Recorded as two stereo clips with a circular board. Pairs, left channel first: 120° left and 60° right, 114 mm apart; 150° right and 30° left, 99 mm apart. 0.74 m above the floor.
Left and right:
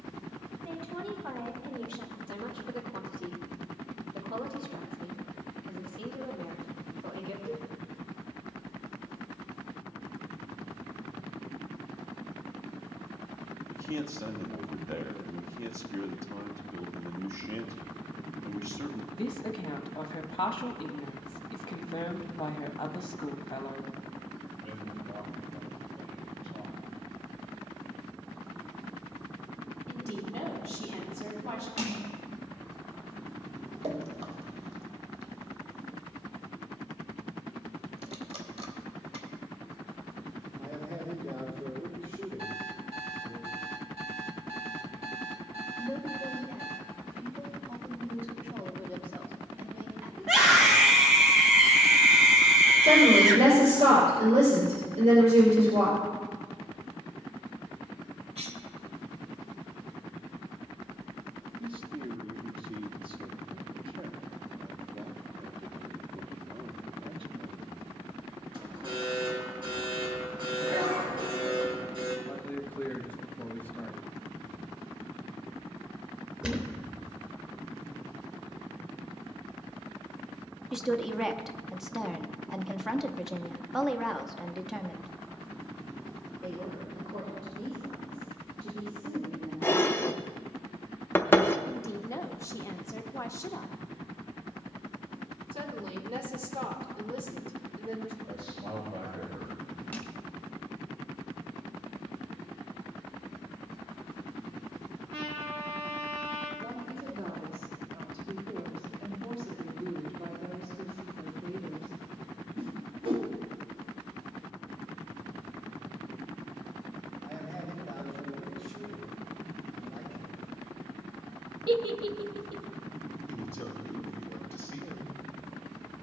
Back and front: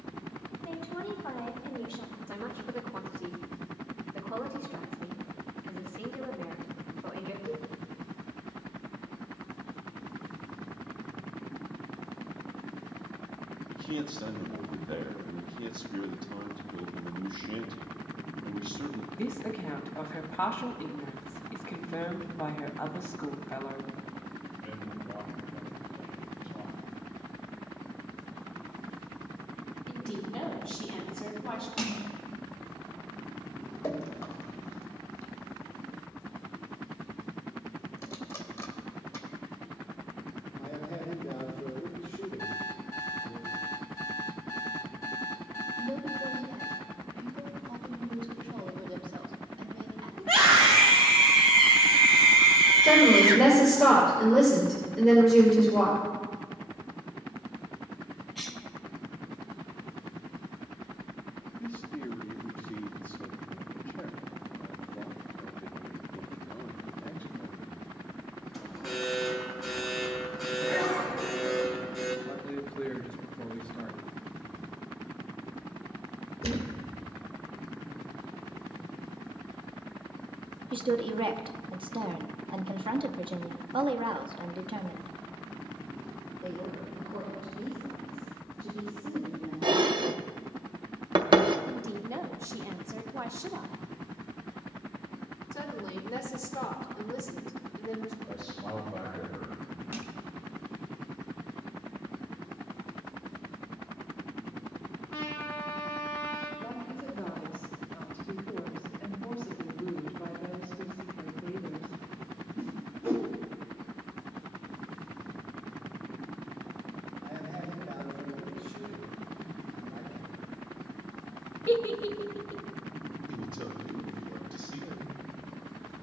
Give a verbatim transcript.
Say twenty-five Phoenician. So much for the quantity. The quality strikes me as a singular merit for Egypt. We can't send him over there, and we can't spare the time to build him a new shanty. And we certainly... This account of her partial ignorance is confirmed by her other schoolfellow. Indeed, no, she answered. Why should I? I have had him down for a little shooting. No before yet. People often lose control over themselves and make accusations. Suddenly, Nessa stopped and listened, and then resumed his walk. This theory receives some check. Slightly clear just before we start. He stood erect and stern and confronted Virginia, fully roused and determined. They were, according to these lines, to be soon remembered. Indeed, no, she answered. Why should I? Suddenly, Nessa stopped and listened, and then... I smiled back at her. Life is a goddess, not to be coerced and forcibly wooed by those who seek her favors. I have had him down for a little shooting. You like him? He will tell you if you like to see him.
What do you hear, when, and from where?
0.6 s a woman speaking: 85° right, 3 m; by 2.2 s 120° right, 1.6 m
2.3 s a woman speaking: 35° right, 1.7 m
7.5 s a cowbell: 55° left, 0.8 m
13.7 s a man speaking: straight ahead, 0.9 m
19.1 s a woman speaking: 145° left, 0.7 m
24.6 s a man speaking: 45° right, 4 m
29.9 s a woman speaking: 70° right, 4.5 m
31.8 s crushing: 70° right, 2.5 m
33.8 s dripping: 90° right, 1.3 m
40.6 s a man speaking: 90° right, 2 m
42.4 s an alarm clock: 90° right, 1.4 m
45.8 s a woman speaking: 10° left, 1.6 m
50.2 s a scream: 25° left, 3 m
52.8 s a woman speaking: 60° right, 2.5 m
58.4 s a cough: 60° right, 1.2 m
61.6 s a man speaking: 85° right, 1.1 m
68.5 s an alarm: 60° right, 1.6 m
72.3 s a man speaking: 155° left, 1.0 m
76.4 s a thud: 20° left, 1.2 m
80.7 s a woman speaking: 25° left, 0.7 m
86.4 s a woman speaking: 10° right, 2.5 m
89.6 s dishes clattering: 55° left, 0.6 m
91.7 s a woman speaking: 70° left, 0.6 m
95.5 s a woman speaking: 95° right, 1.9 m
98.2 s a man speaking: 50° right, 3 m
99.9 s crushing: 65° left, 0.8 m
105.1 s a trumpet: 85° right, 3.5 m
106.6 s a woman speaking: 80° right, 1.8 m
112.6 s a whoosh: 35° right, 1.2 m
117.2 s a man speaking: 30° left, 3.5 m
121.7 s a giggle: 90° right, 0.7 m
123.3 s a man speaking: 55° left, 2 m